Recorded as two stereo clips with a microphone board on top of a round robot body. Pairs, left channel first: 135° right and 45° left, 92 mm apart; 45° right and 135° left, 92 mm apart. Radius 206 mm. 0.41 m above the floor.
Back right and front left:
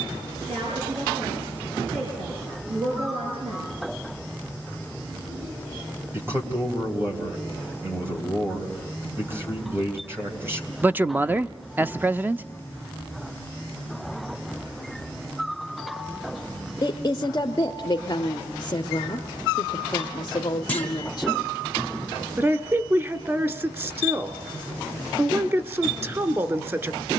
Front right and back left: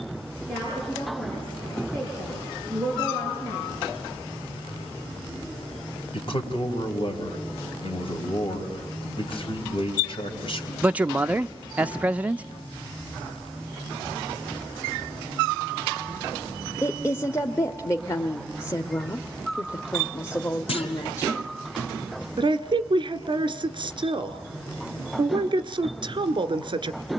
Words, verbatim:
You clicked over a lever, and with a roar, a big three-bladed tractor scooped. But your mother? Asked the president. It isn't a bit becoming, savoir, with the proudness of old-time literature. But I think we had better sit still. And one gets so tumbled in such a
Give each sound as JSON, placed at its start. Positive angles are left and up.
{"t": 0.5, "sound": "a woman speaking", "azimuth_deg": 25, "distance_m": 7.5}
{"t": 6.1, "sound": "a man speaking", "azimuth_deg": -20, "distance_m": 3.5}
{"t": 10.8, "sound": "a man speaking", "azimuth_deg": 85, "distance_m": 0.7}
{"t": 16.8, "sound": "a woman speaking", "azimuth_deg": -95, "distance_m": 1.2}
{"t": 20.7, "sound": "a clunk", "azimuth_deg": -60, "distance_m": 2.0}
{"t": 22.4, "sound": "a woman speaking", "azimuth_deg": 105, "distance_m": 1.6}